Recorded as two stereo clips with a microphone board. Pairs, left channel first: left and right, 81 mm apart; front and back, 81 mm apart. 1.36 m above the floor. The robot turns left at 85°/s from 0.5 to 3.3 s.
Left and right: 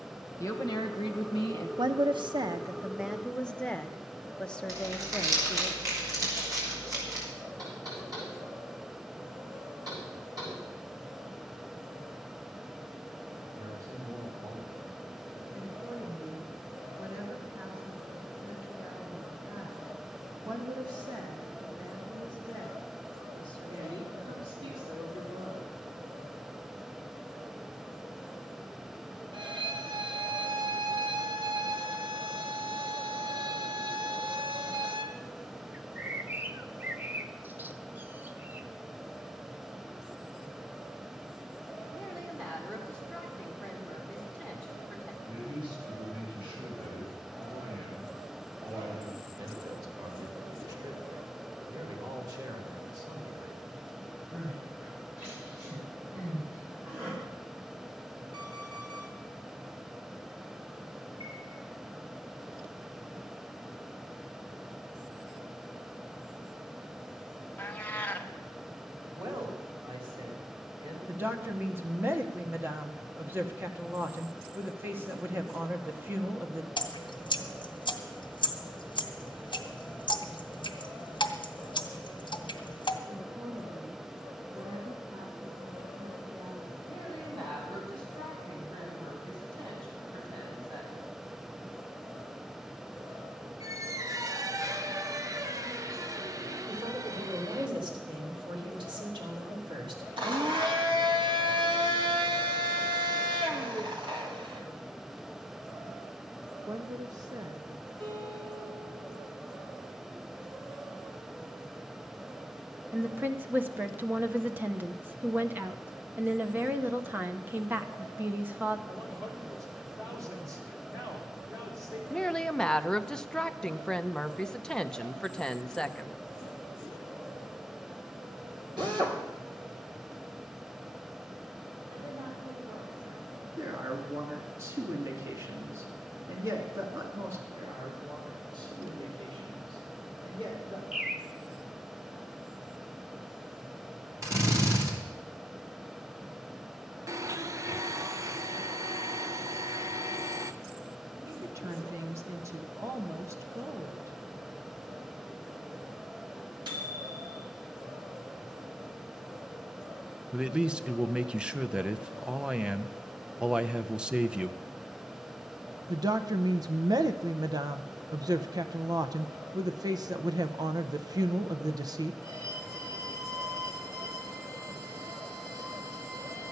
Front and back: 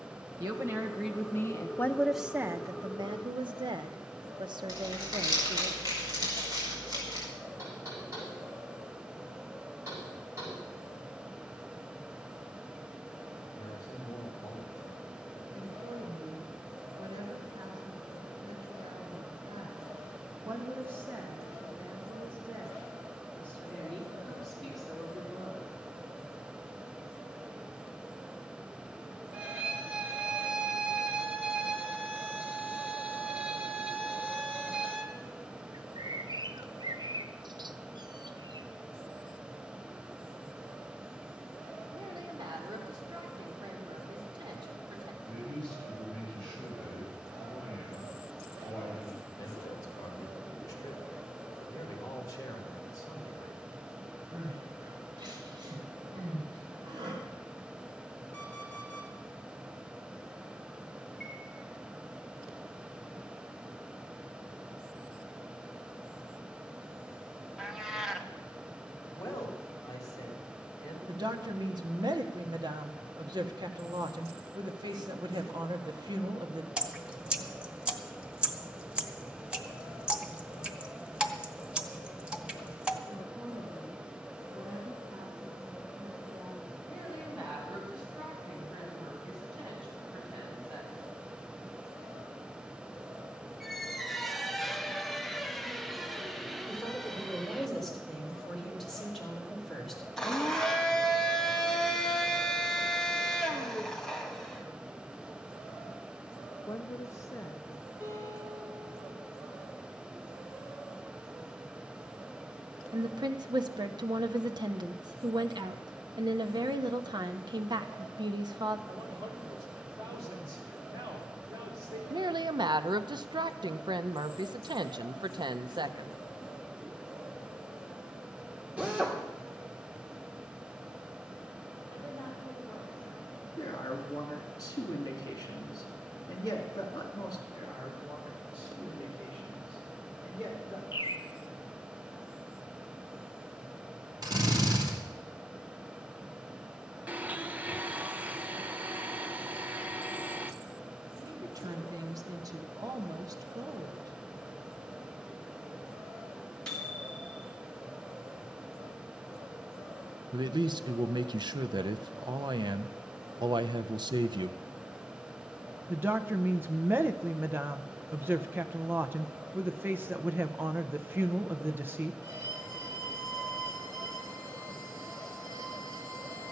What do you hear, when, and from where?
0.4 s a woman speaking: 135° left, 1.4 m; by 1.7 s 35° left, 1.4 m
1.8 s a woman speaking: 65° right, 0.8 m; by 5.7 s 170° left, 0.8 m
4.7 s crumpling: 140° right, 5.5 m
7.6 s knocking: 130° right, 7.5 m
13.5 s a man speaking: 45° right, 1.4 m
15.5 s a woman speaking: 150° right, 5 m
20.4 s a woman speaking: 120° right, 3 m
23.7 s a woman speaking: 90° right, 3.5 m
29.3 s a violin: 105° right, 1.1 m
35.7 s a bird: 155° right, 0.5 m
41.9 s a woman speaking: 150° right, 2 m
45.2 s a man speaking: 80° right, 8.5 m
49.3 s a man speaking: 50° right, 2.5 m
54.3 s crying: 150° right, 3 m
58.3 s an alarm clock: 75° right, 3.5 m
61.2 s a chime: 95° right, 4 m
67.6 s a cat meowing: 110° left, 0.9 m
69.1 s a woman speaking: 50° right, 3 m
71.1 s a woman speaking: 155° right, 1.3 m
76.8 s dripping: 100° left, 1.0 m
83.1 s a woman speaking: 120° right, 1.7 m
86.8 s a woman speaking: 105° right, 9 m
93.6 s a squeak: 90° right, 0.7 m
96.7 s a woman speaking: 85° right, 3.5 m
100.2 s a blender: 80° right, 1.8 m
106.7 s a woman speaking: 55° right, 0.5 m
108.0 s a guitar: 110° right, 5.5 m
112.9 s a woman speaking: 155° right, 0.9 m
118.9 s a man speaking: 140° right, 3.5 m
122.1 s a woman speaking: 170° left, 0.6 m
128.8 s a drill: 110° right, 2.5 m
131.9 s a woman speaking: 65° right, 4 m
133.6 s a man speaking: 40° right, 3 m
137.5 s a man speaking: 110° right, 5 m
140.9 s a bird: 10° right, 0.7 m
144.2 s a drill: 140° right, 2.5 m
147.1 s a blender: 120° right, 0.5 m
151.2 s a woman speaking: 140° right, 1.0 m
156.7 s a microwave: 80° right, 2 m
160.3 s a man speaking: 165° right, 0.6 m
165.9 s a woman speaking: 120° right, 0.6 m
172.2 s a violin: 130° right, 2.0 m